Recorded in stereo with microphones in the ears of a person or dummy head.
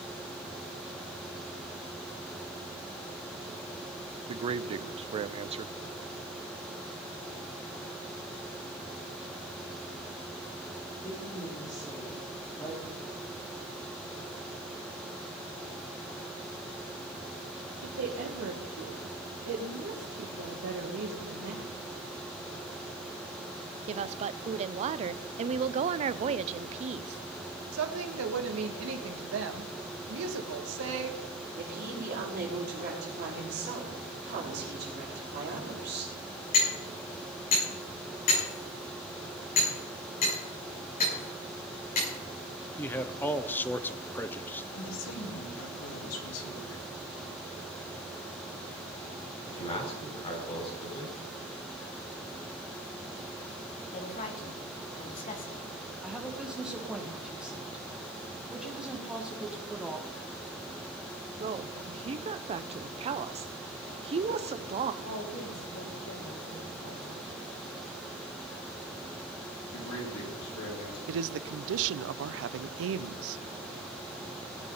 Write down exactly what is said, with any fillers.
The Gravediggers, Bram answered. If they ever do, it must be for a better reason than that. Give us but food and water, and we will go on our voyage in peace. Something that wouldn't mean anything to them. Musicals, say. If he be unable to rectify himself, how is he to rectify others? He had all sorts of prejudice. If you ask him, how close it is? Then try to discuss it. I have a business appointment to accept, which it is impossible to put off. Though he got back to the palace, he must have gone. It is the condition of our having aims.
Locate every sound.
4.3 s a man speaking: 30° right (ahead or behind), 0.6 m
11.0 s a woman speaking: 15° left (ahead or behind), 3.5 m
17.8 s a woman speaking: 70° right (ahead or behind), 1.8 m
23.9 s a woman speaking: 35° right (ahead or behind), 0.6 m
27.7 s a woman speaking: 80° right, 1.7 m
31.6 s a woman speaking: 50° right (ahead or behind), 4 m
36.5 s hammering: 45° left (ahead or behind), 8 m
42.8 s a man speaking: 10° left (ahead or behind), 0.8 m
44.7 s a woman speaking: 75° left (ahead or behind), 3 m
49.5 s a man speaking: 25° left (ahead or behind), 5.5 m
53.9 s a woman speaking: 35° left (ahead or behind), 2 m
56.0 s a woman speaking: 5° right (ahead or behind), 1.8 m
61.4 s a woman speaking: 35° right (ahead or behind), 0.8 m
65.0 s a woman speaking: 85° left, 3 m
69.7 s a man speaking: 80° left, 4.5 m
71.1 s a man speaking: 75° right (ahead or behind), 0.6 m